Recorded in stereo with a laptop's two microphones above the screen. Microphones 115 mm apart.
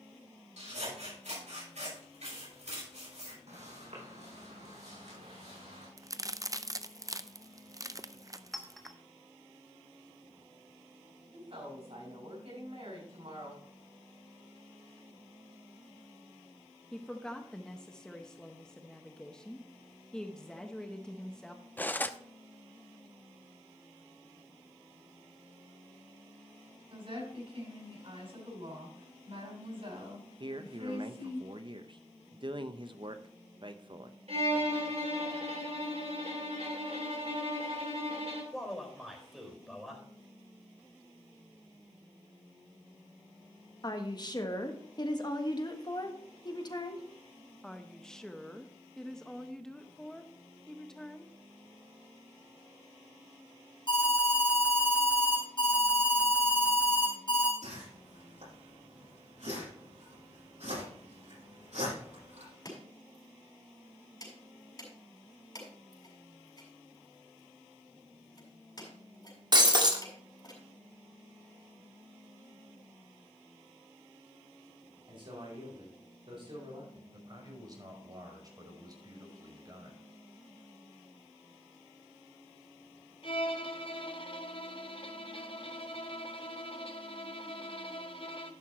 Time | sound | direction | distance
0.6 | scissors | 85° right | 6 m
3.5 | footsteps | 75° right (ahead or behind) | 3.5 m
6.0 | a crack | 30° right (ahead or behind) | 0.5 m
8.5 | a clink | centre (ahead or behind) | 1.0 m
11.3 | a woman speaking | 60° right (ahead or behind) | 5.5 m
16.9 | a woman speaking | 5° left (ahead or behind) | 0.7 m
21.8 | cutlery clinking | 15° left (ahead or behind) | 0.6 m
26.9 | a woman speaking | 55° right (ahead or behind) | 6 m
30.4 | a man speaking | 45° right (ahead or behind) | 0.6 m
34.3 | a violin | 65° right (ahead or behind) | 3.5 m
38.5 | a man speaking | centre (ahead or behind) | 4 m
43.8 | a woman speaking | 35° left (ahead or behind) | 1.5 m
47.6 | a woman speaking | 5° left (ahead or behind) | 0.7 m
53.9 | an alarm | 40° left (ahead or behind) | 3.5 m
57.6 | a whoosh | 80° right | 7 m
62.6 | chopping | 35° left (ahead or behind) | 5 m
69.5 | breaking glass | 40° right (ahead or behind) | 1.5 m
75.1 | a man speaking | 60° right (ahead or behind) | 3 m
77.1 | a man speaking | 35° right (ahead or behind) | 5 m
83.2 | a violin | 50° left (ahead or behind) | 0.7 m